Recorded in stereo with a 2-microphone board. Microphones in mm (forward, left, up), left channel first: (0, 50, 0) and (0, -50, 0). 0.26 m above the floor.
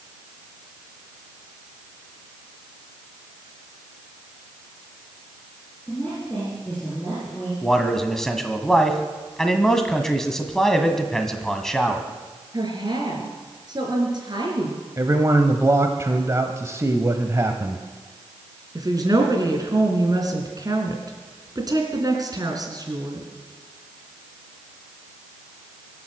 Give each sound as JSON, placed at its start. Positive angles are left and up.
{"t": 5.9, "sound": "a woman speaking", "side_deg": 15, "distance_m": 9.5}
{"t": 7.6, "sound": "a man speaking", "side_deg": 5, "distance_m": 1.7}
{"t": 12.5, "sound": "a woman speaking", "side_deg": -45, "distance_m": 4.0}
{"t": 15.0, "sound": "a man speaking", "side_deg": -30, "distance_m": 1.0}
{"t": 18.8, "sound": "a woman speaking", "side_deg": -40, "distance_m": 3.0}